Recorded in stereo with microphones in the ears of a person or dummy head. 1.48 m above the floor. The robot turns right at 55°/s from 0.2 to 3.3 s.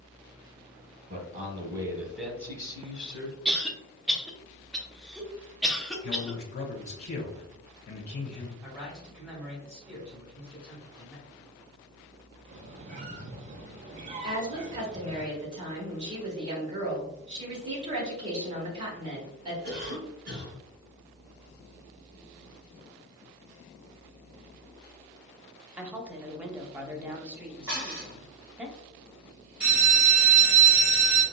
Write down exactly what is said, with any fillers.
But on the way to the fence, he sees her. Gellner's brother was killed, and the king can arise to commemorate the spirit of the king's temple. As was customary at the time when she was a young girl, she received her education on the continent. At I halted at a window farther down the street.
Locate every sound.
1.1 s a man speaking: 60° right, 1.1 m; by 3.4 s 60° left, 1.1 m
3.5 s a cough: centre (ahead or behind), 0.6 m
6.0 s a man speaking: 45° left (ahead or behind), 0.6 m
8.6 s a man speaking: 10° right (ahead or behind), 1.6 m
12.5 s a squeak: 40° right (ahead or behind), 0.6 m
14.2 s a woman speaking: 30° right (ahead or behind), 1.2 m
19.6 s a cough: 55° right (ahead or behind), 1.9 m
25.8 s a woman speaking: 10° right (ahead or behind), 0.7 m
27.7 s dishes clattering: 25° right (ahead or behind), 1.9 m
29.6 s a bell: 10° right (ahead or behind), 1.4 m